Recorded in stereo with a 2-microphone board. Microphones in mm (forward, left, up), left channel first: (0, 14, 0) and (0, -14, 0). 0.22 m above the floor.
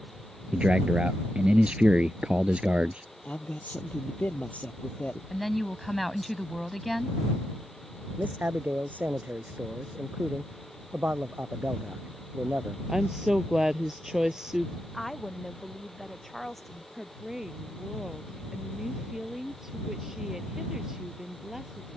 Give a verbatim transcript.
He dragged her out, and in his fury, called his guards. I've got something to defend myself with that. And then you will come out into the world again? Miss Abigail's sanitary stores, including a bottle of Apodeldoc, will never. I'm so glad his choice suit. I wouldn't have believed that at Charleston. Her brave world, and the new feeling to which she had hitherto been blessedly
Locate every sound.
0.5 s a man speaking: 35° right (ahead or behind)
3.2 s a man speaking: 50° left (ahead or behind)
5.3 s a woman speaking: centre (ahead or behind)
8.2 s a man speaking: 75° right (ahead or behind)
12.9 s a woman speaking: 20° right (ahead or behind)
14.9 s a woman speaking: 10° left (ahead or behind)
16.9 s a woman speaking: 10° right (ahead or behind)